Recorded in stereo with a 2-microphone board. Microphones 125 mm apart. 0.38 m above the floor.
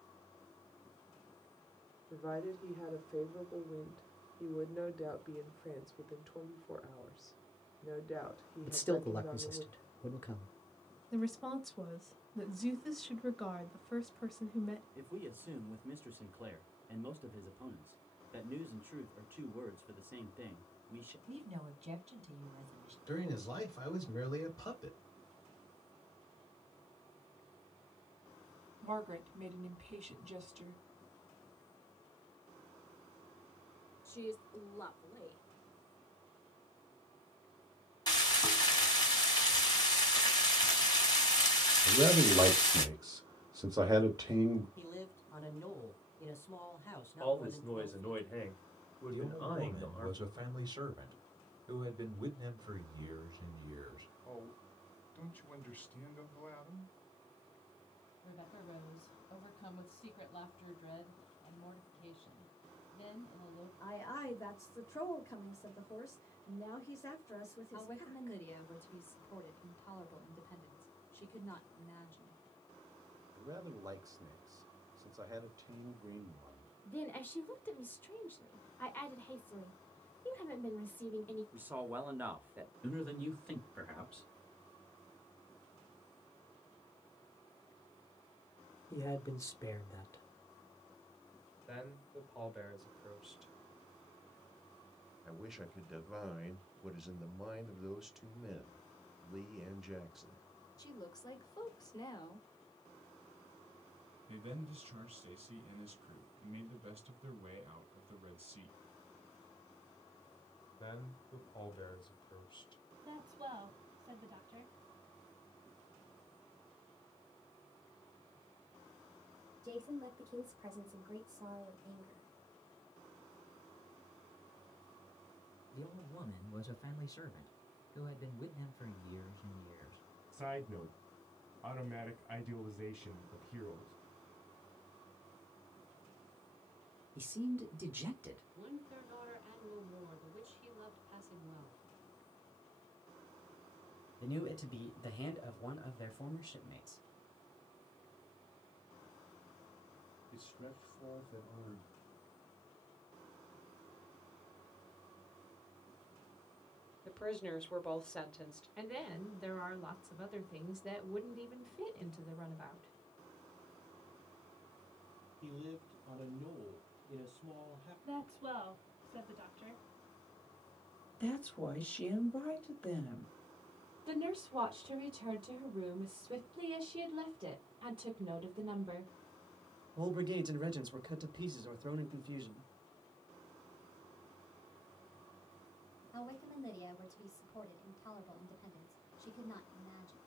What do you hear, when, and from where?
2.1 s a woman speaking: centre (ahead or behind), 0.8 m
8.6 s a man speaking: 15° left (ahead or behind), 0.8 m
11.1 s a woman speaking: centre (ahead or behind), 1.3 m
14.9 s a man speaking: 15° right (ahead or behind), 0.9 m
21.3 s a woman speaking: 65° right (ahead or behind), 2.5 m
23.1 s a man speaking: 30° left (ahead or behind), 2 m
28.8 s a woman speaking: 65° right (ahead or behind), 3 m
34.0 s a woman speaking: 20° left (ahead or behind), 0.9 m
38.1 s frying: 35° left (ahead or behind), 1.9 m
41.9 s a man speaking: 30° right (ahead or behind), 1.0 m
44.8 s a man speaking: 20° left (ahead or behind), 1.1 m
47.2 s a man speaking: 15° left (ahead or behind), 1.1 m
49.1 s a man speaking: 35° right (ahead or behind), 1.5 m
54.2 s a man speaking: 15° left (ahead or behind), 1.5 m
58.2 s a woman speaking: 45° left (ahead or behind), 2.5 m
63.8 s a woman speaking: 25° left (ahead or behind), 1.2 m
67.7 s a woman speaking: 20° left (ahead or behind), 1.5 m
73.3 s a man speaking: 30° right (ahead or behind), 0.8 m
76.8 s a woman speaking: 15° left (ahead or behind), 1.3 m
81.5 s a man speaking: 15° right (ahead or behind), 0.9 m
82.8 s a man speaking: 10° left (ahead or behind), 1.6 m
88.9 s a man speaking: 25° left (ahead or behind), 0.9 m
91.7 s a man speaking: centre (ahead or behind), 1.6 m
95.2 s a man speaking: centre (ahead or behind), 1.1 m
100.8 s a woman speaking: 30° left (ahead or behind), 1.3 m
104.3 s a man speaking: 55° right (ahead or behind), 3 m
110.8 s a man speaking: 40° left (ahead or behind), 1.2 m
113.0 s a woman speaking: 35° right (ahead or behind), 3 m
119.6 s a woman speaking: 25° right (ahead or behind), 1.3 m
125.7 s a man speaking: 30° left (ahead or behind), 1.2 m
130.3 s a man speaking: 25° right (ahead or behind), 1.7 m
137.2 s a man speaking: 20° right (ahead or behind), 0.9 m
138.6 s a woman speaking: 60° right (ahead or behind), 3 m
144.2 s a man speaking: 30° left (ahead or behind), 1.6 m
150.3 s a man speaking: 45° left (ahead or behind), 1.7 m
157.1 s a woman speaking: 5° left (ahead or behind), 1.1 m
158.8 s a woman speaking: 5° right (ahead or behind), 1.4 m
165.4 s a man speaking: 65° right (ahead or behind), 2 m
168.1 s a woman speaking: 55° right (ahead or behind), 2.5 m
171.2 s a woman speaking: 10° left (ahead or behind), 1.7 m
174.1 s a woman speaking: 40° right (ahead or behind), 1.8 m
180.0 s a man speaking: 35° right (ahead or behind), 1.0 m
186.1 s a woman speaking: 30° left (ahead or behind), 1.8 m